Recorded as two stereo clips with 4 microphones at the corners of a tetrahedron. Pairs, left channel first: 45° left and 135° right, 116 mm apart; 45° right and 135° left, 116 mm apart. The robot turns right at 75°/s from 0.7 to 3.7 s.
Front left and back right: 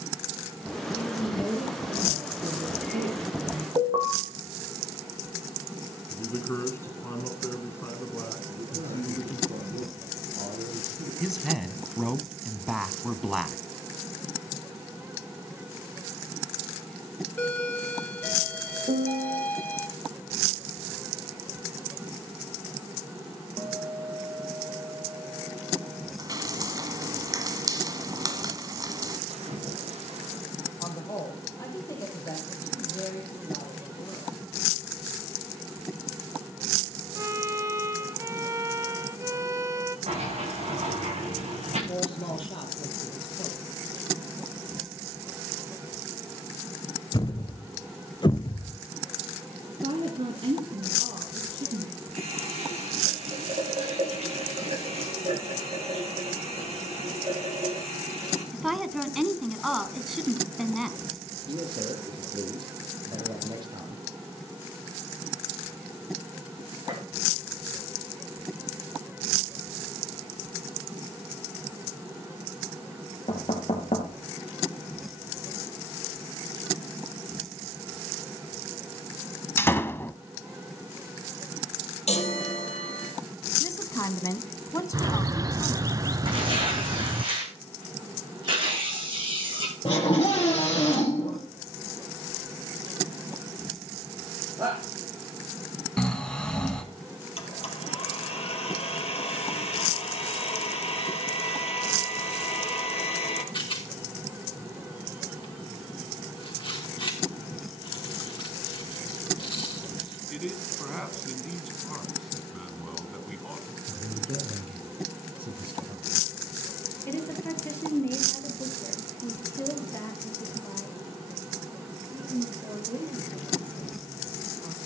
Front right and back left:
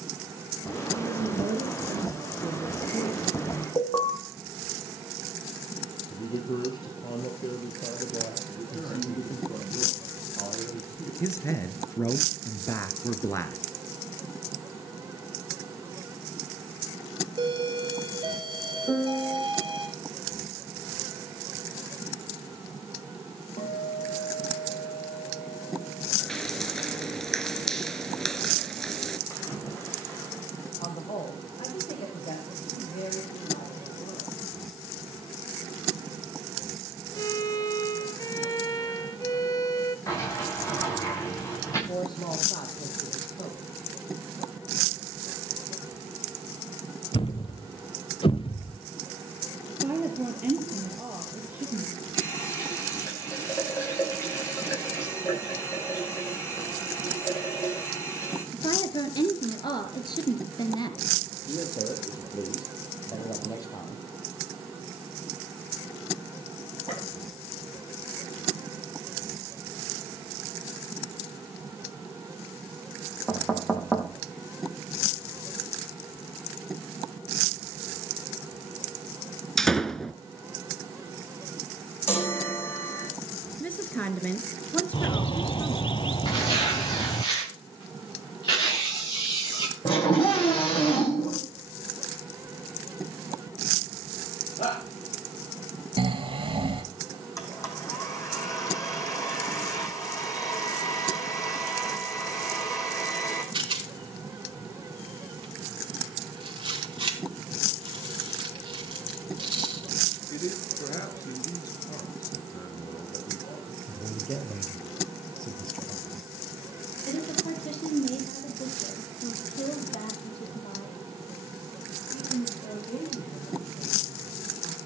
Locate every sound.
0.9 s a woman speaking: 90° left, 5 m; by 3.7 s 65° right, 5 m
3.8 s an alarm: 85° right, 6 m
6.1 s a man speaking: 15° right, 1.7 m
8.5 s a man speaking: 115° right, 5.5 m
11.2 s a man speaking: 50° right, 1.3 m
17.4 s a doorbell: 110° left, 3 m
18.9 s a piano: 135° right, 3.5 m
23.6 s a guitar: 50° right, 4 m
26.2 s dripping: 125° right, 1.4 m
29.3 s a splash: 110° right, 6 m
30.8 s a man speaking: 15° right, 6.5 m
37.1 s a violin: 80° right, 0.5 m
40.1 s a sliding door: 110° right, 9.5 m
41.9 s a man speaking: 5° left, 4.5 m
47.1 s a thud: 5° right, 0.7 m
49.7 s a woman speaking: 155° right, 1.8 m
52.1 s a running tap: 105° right, 9.5 m
58.5 s a woman speaking: 50° right, 1.7 m
61.5 s a man speaking: 95° right, 3 m
66.9 s a gunshot: 80° right, 9.5 m
73.3 s knocking: 35° left, 3 m
79.6 s a door slam: 35° left, 0.7 m
82.1 s a chime: 25° left, 3 m
83.6 s a woman speaking: 20° left, 1.2 m
84.9 s a bird: 80° right, 0.5 m
86.2 s tearing paper: 95° right, 9.5 m
89.8 s a scream: 5° right, 4.5 m
94.6 s a shout: 75° right, 7 m
96.0 s snoring: 125° left, 1.5 m
97.4 s a blender: 15° left, 3 m
103.5 s a rattle: 90° left, 3 m
110.3 s a man speaking: 50° right, 1.8 m
113.9 s a man speaking: 125° right, 2 m
117.1 s a woman speaking: 25° right, 3.5 m
122.1 s a woman speaking: 60° right, 7 m